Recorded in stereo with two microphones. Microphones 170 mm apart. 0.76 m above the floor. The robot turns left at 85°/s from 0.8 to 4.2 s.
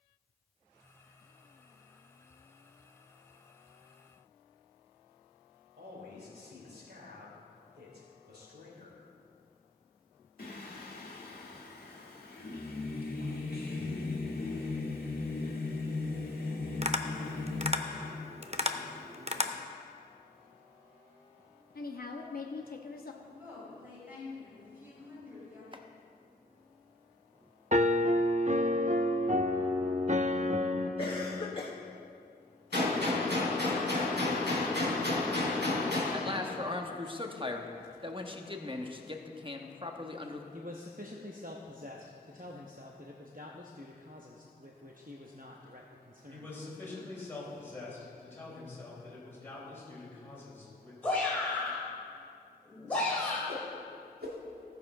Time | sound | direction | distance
5.8 | a man speaking | 75° right (ahead or behind) | 3.5 m
10.4 | singing | 65° left (ahead or behind) | 1.6 m
16.8 | tapping | 40° right (ahead or behind) | 0.6 m
21.8 | a woman speaking | 60° left (ahead or behind) | 0.8 m
23.2 | a woman speaking | 10° right (ahead or behind) | 4 m
25.7 | chopping | 30° right (ahead or behind) | 0.6 m
27.7 | a piano | 45° right (ahead or behind) | 0.5 m
31.0 | a cough | 30° left (ahead or behind) | 1.1 m
32.7 | a gunshot | 85° right | 3.5 m
36.1 | a man speaking | 30° right (ahead or behind) | 0.9 m
40.5 | a man speaking | 55° right (ahead or behind) | 0.7 m
46.3 | a man speaking | 10° left (ahead or behind) | 3.5 m
51.0 | a shout | 10° left (ahead or behind) | 3.5 m
53.5 | a whoosh | 65° right (ahead or behind) | 1.8 m